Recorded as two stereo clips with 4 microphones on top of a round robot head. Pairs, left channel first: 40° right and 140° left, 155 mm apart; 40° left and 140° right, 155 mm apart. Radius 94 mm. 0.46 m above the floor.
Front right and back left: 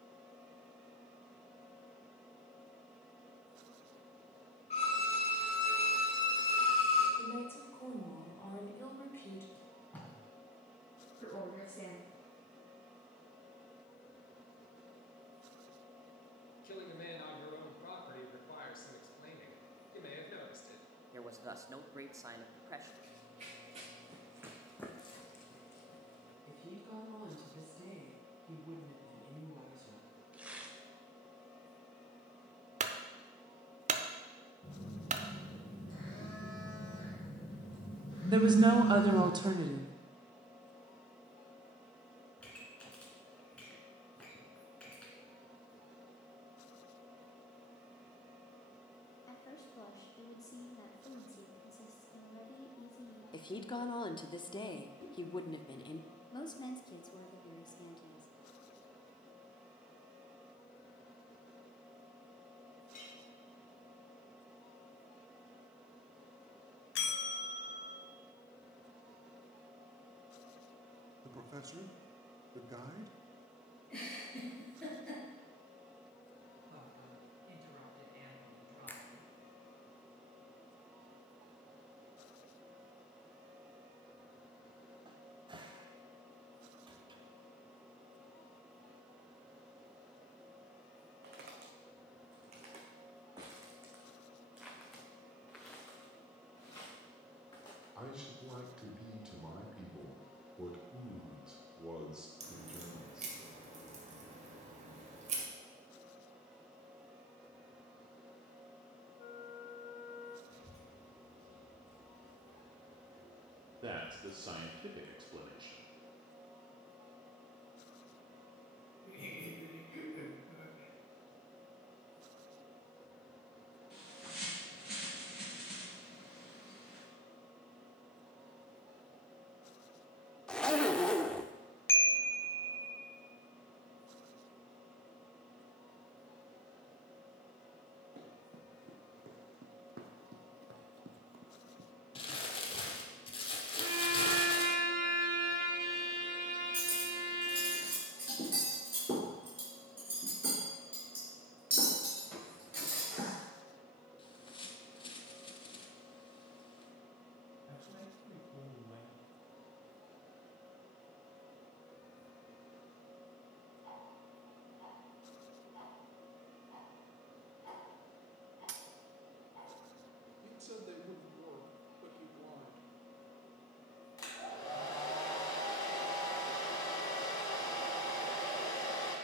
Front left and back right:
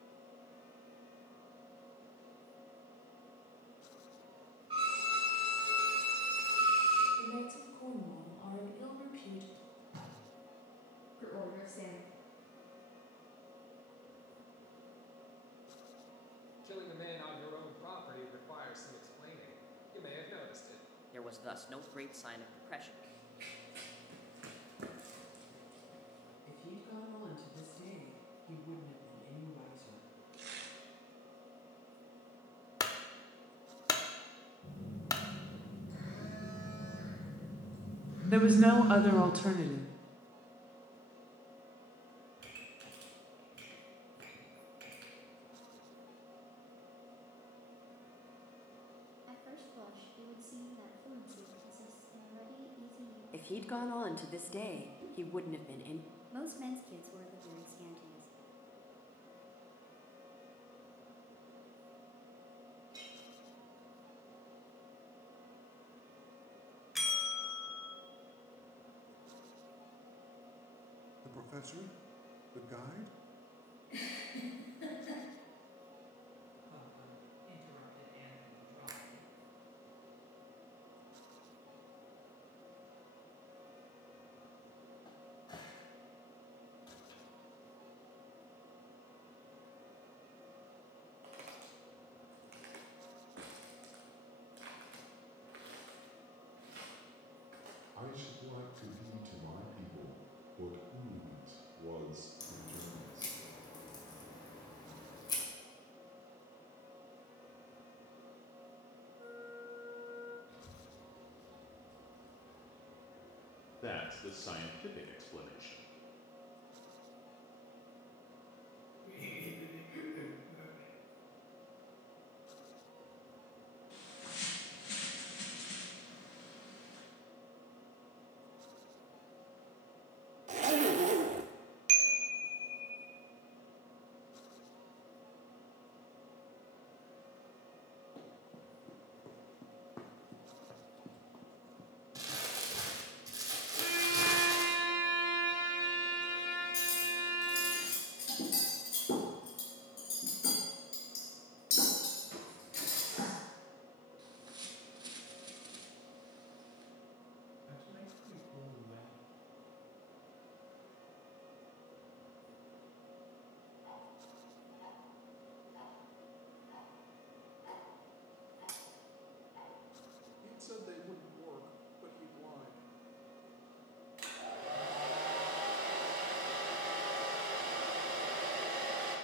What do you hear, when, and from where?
4.7 s a violin: 85° right, 2 m
7.2 s a woman speaking: 35° left, 2 m
9.6 s tape being pulled: 120° right, 2.5 m
11.2 s a woman speaking: 40° left, 5 m
16.6 s a man speaking: 30° right, 1.6 m
21.1 s a man speaking: 135° left, 0.7 m
23.0 s running footsteps: 175° right, 2.5 m; by 26.4 s 50° right, 2 m
26.4 s a woman speaking: 75° left, 4.5 m
30.3 s tearing paper: 135° right, 0.8 m
32.8 s a clunk: 105° left, 0.7 m
34.6 s a phone buzzing: 25° left, 4 m
38.3 s a woman speaking: 145° left, 0.7 m
42.4 s a pop: 120° right, 2 m
49.3 s a woman speaking: 90° right, 0.8 m
53.3 s a woman speaking: 25° right, 0.8 m
55.0 s a whoosh: 95° right, 3 m
56.3 s a woman speaking: 70° right, 0.9 m
62.9 s a clink: 75° right, 1.7 m
67.0 s a bell: 50° right, 1.0 m
71.2 s a man speaking: 175° left, 0.8 m
73.9 s a giggle: 45° left, 4.5 m
76.7 s a woman speaking: 170° left, 3.5 m
78.9 s a finger snap: 105° right, 0.9 m
85.0 s a cupboard door: 90° left, 1.0 m
91.2 s footsteps: 170° left, 2.0 m; by 97.8 s 105° right, 3.5 m
98.0 s a man speaking: 135° right, 2 m
102.4 s a crack: 100° left, 1.9 m
109.2 s a flute: 80° right, 0.6 m
110.5 s a child speaking: 30° left, 4.5 m
113.8 s a man speaking: 95° left, 1.0 m
119.0 s laughter: 15° left, 3 m
123.9 s a bird: 55° left, 4.5 m
130.5 s a zipper: 120° right, 0.5 m
131.9 s a chime: 110° right, 1.0 m
138.2 s running footsteps: 100° left, 2.5 m; by 141.9 s 160° left, 0.7 m
142.2 s crumpling: 80° right, 1.3 m
143.8 s a violin: 155° right, 2.0 m
146.7 s cutlery clinking: 65° left, 4.5 m
152.2 s crushing: 120° right, 2 m
154.2 s a bird: 85° right, 1.0 m
157.7 s a woman speaking: 145° right, 3.5 m
163.8 s ticking: 25° left, 5 m
168.7 s a dropped coin: 145° left, 0.5 m
170.4 s a woman speaking: 155° left, 1.5 m
174.2 s a hair dryer: 105° right, 1.7 m